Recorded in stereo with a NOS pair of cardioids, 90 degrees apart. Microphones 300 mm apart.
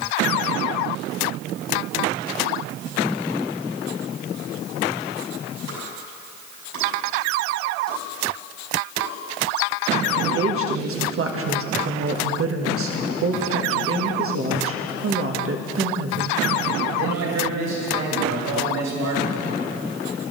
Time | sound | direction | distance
5.7 | a pop | 65° right | 7 m
10.2 | a woman speaking | 50° right | 1.5 m
17.0 | a man speaking | 65° right | 6.5 m